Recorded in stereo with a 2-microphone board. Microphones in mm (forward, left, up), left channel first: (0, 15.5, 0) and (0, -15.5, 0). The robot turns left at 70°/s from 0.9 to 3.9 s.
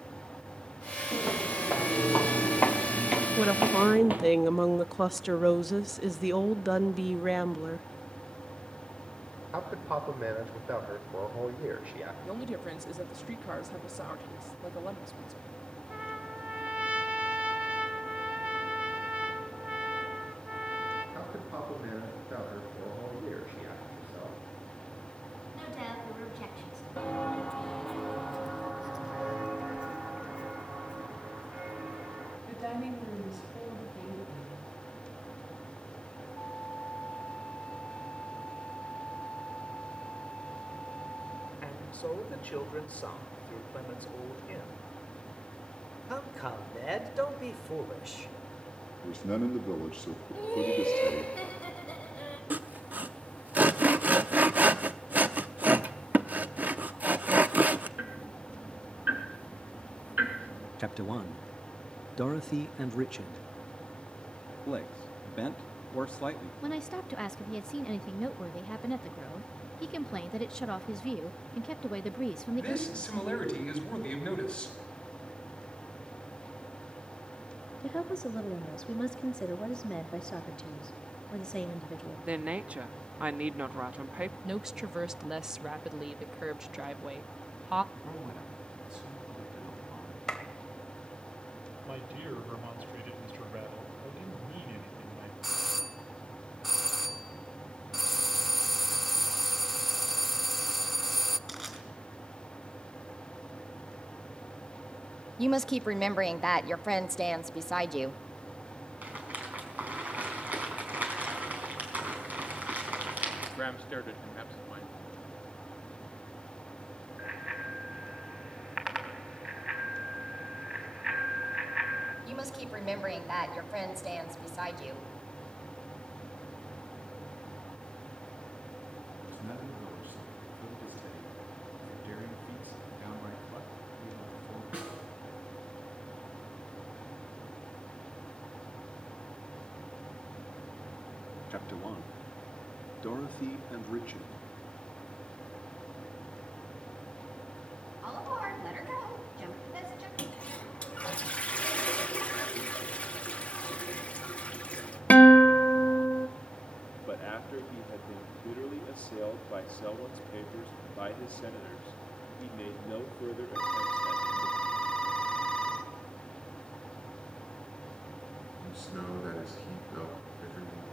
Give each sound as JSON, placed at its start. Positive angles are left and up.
{"t": 1.1, "sound": "footsteps", "side_deg": -10, "distance_m": 1.9}
{"t": 3.4, "sound": "a woman speaking", "side_deg": -10, "distance_m": 0.6}
{"t": 9.5, "sound": "a man speaking", "side_deg": -50, "distance_m": 3.0}
{"t": 12.2, "sound": "a woman speaking", "side_deg": 10, "distance_m": 1.3}
{"t": 15.9, "sound": "a trumpet", "side_deg": -40, "distance_m": 1.7}
{"t": 21.1, "sound": "a man speaking", "side_deg": -55, "distance_m": 8.0}
{"t": 25.5, "sound": "a woman speaking", "side_deg": 5, "distance_m": 8.5}
{"t": 27.0, "sound": "footsteps", "side_deg": 40, "distance_m": 0.9}
{"t": 32.5, "sound": "a woman speaking", "side_deg": -15, "distance_m": 5.0}
{"t": 36.4, "sound": "a flute", "side_deg": 50, "distance_m": 3.0}
{"t": 41.6, "sound": "a man speaking", "side_deg": 45, "distance_m": 2.5}
{"t": 46.1, "sound": "a man speaking", "side_deg": -5, "distance_m": 2.0}
{"t": 49.0, "sound": "a man speaking", "side_deg": 20, "distance_m": 1.5}
{"t": 50.4, "sound": "laughter", "side_deg": 40, "distance_m": 3.0}
{"t": 52.5, "sound": "sawing", "side_deg": -65, "distance_m": 0.8}
{"t": 58.0, "sound": "ticking", "side_deg": -85, "distance_m": 3.5}
{"t": 60.8, "sound": "a man speaking", "side_deg": 20, "distance_m": 0.5}
{"t": 64.7, "sound": "a man speaking", "side_deg": 40, "distance_m": 0.8}
{"t": 66.6, "sound": "a woman speaking", "side_deg": 20, "distance_m": 0.6}
{"t": 72.6, "sound": "a man speaking", "side_deg": 30, "distance_m": 5.5}
{"t": 77.8, "sound": "a woman speaking", "side_deg": 30, "distance_m": 1.4}
{"t": 82.3, "sound": "a woman speaking", "side_deg": -45, "distance_m": 0.6}
{"t": 84.4, "sound": "a woman speaking", "side_deg": -15, "distance_m": 0.6}
{"t": 87.9, "sound": "a man speaking", "side_deg": -25, "distance_m": 6.0}
{"t": 90.3, "sound": "a clap", "side_deg": 15, "distance_m": 3.0}
{"t": 91.8, "sound": "a man speaking", "side_deg": -45, "distance_m": 4.0}
{"t": 95.4, "sound": "a doorbell", "side_deg": 0, "distance_m": 0.9}
{"t": 101.5, "sound": "crushing", "side_deg": -5, "distance_m": 5.0}
{"t": 105.4, "sound": "a woman speaking", "side_deg": 10, "distance_m": 0.7}
{"t": 109.0, "sound": "a rattle", "side_deg": -60, "distance_m": 4.5}
{"t": 113.6, "sound": "a man speaking", "side_deg": 40, "distance_m": 1.4}
{"t": 117.2, "sound": "a bicycle bell", "side_deg": -30, "distance_m": 4.0}
{"t": 122.2, "sound": "a woman speaking", "side_deg": -10, "distance_m": 4.0}
{"t": 129.2, "sound": "a man speaking", "side_deg": -85, "distance_m": 5.5}
{"t": 134.7, "sound": "a snare drum", "side_deg": -50, "distance_m": 7.0}
{"t": 141.5, "sound": "a man speaking", "side_deg": 50, "distance_m": 1.4}
{"t": 148.0, "sound": "a woman speaking", "side_deg": -45, "distance_m": 6.5}
{"t": 150.2, "sound": "a toilet flushing", "side_deg": 45, "distance_m": 1.0}
{"t": 155.1, "sound": "a guitar", "side_deg": 60, "distance_m": 1.1}
{"t": 157.1, "sound": "a man speaking", "side_deg": 45, "distance_m": 1.7}
{"t": 163.6, "sound": "a phone ringing", "side_deg": 20, "distance_m": 3.0}
{"t": 168.6, "sound": "a man speaking", "side_deg": 0, "distance_m": 9.5}